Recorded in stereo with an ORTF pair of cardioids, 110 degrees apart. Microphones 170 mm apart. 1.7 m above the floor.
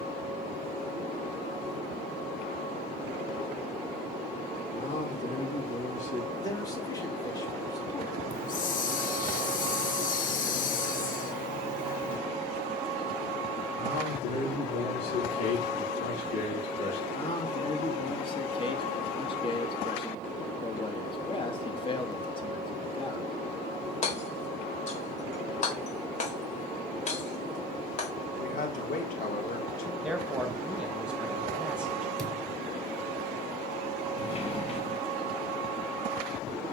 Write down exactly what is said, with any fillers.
There's sufficient fish. Ah, there you go, Sir Kate. Much great expression. Ah, there you go, Sir Kate. Much great expression. But when he expressed, he failed at the time to look out. We had to wait, however. Therefore, Brian was ready for passage.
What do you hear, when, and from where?
4.7 s a man speaking: 45° left, 3.5 m
6.4 s a man speaking: 20° left, 3.5 m
8.3 s a hiss: 50° left, 1.5 m
13.8 s a man speaking: 70° left, 6.5 m
17.1 s a man speaking: 30° left, 2.5 m
24.0 s hammering: 45° left, 4.5 m
28.4 s a man speaking: 60° left, 5.5 m
30.0 s a man speaking: 5° right, 2 m
32.2 s a thud: straight ahead, 4 m
34.2 s a sliding door: 35° left, 1.6 m